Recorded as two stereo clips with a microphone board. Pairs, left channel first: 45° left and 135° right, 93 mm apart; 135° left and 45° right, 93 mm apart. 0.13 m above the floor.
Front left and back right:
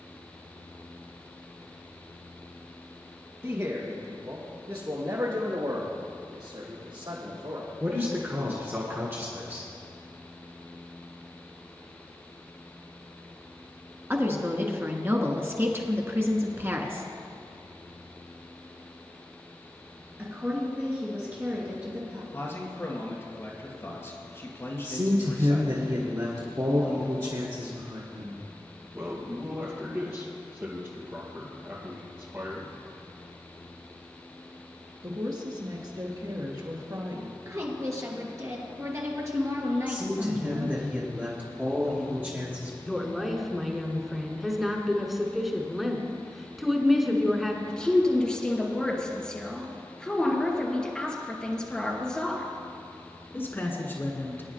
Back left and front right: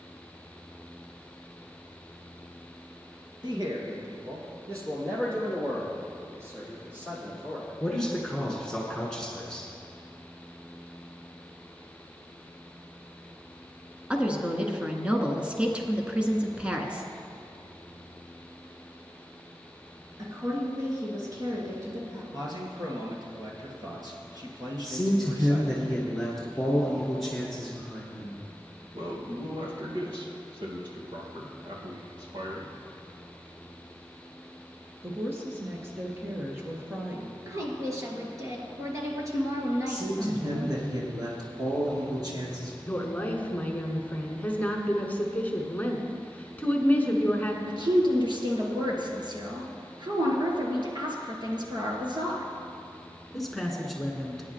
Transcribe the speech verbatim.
See here, good people, this will never do in the world, asserted a sudden authority. What is the cost of self consciousness? Others voted for a noble escaped from the prisons of Paris. Accordingly, he was carried into the palace. Pausing for a moment to collect her thoughts, she plunged into It seemed to him that he had left all evil chances behind him. Well, we will after this, said Mister Crawford, half inspired. The horses next their carriage were frightened. I wish I were dead, or that it were tomorrow night. It seemed to him that he had left all evil chances. Your life, my young friend, has not been of sufficient length to admit of your having. I can't understand a word, said Cyril. How on earth are we to ask for things for our bazaar? This passage led him to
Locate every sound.
3.4 s a man speaking: 75° right, 2.5 m; by 7.7 s 115° right, 6 m
7.8 s a man speaking: 155° right, 1.5 m
14.1 s a woman speaking: 110° right, 1.1 m
20.2 s a woman speaking: 70° right, 2.5 m
22.3 s a man speaking: 15° right, 2 m
24.8 s a man speaking: 140° right, 1.7 m
28.9 s a man speaking: 70° right, 3 m
35.0 s a woman speaking: 105° right, 2 m
37.5 s a woman speaking: 90° right, 2 m
39.9 s a man speaking: 65° right, 2.5 m
42.9 s a woman speaking: 140° left, 1.1 m
47.7 s a woman speaking: 35° right, 2.0 m
53.3 s a man speaking: 50° left, 1.4 m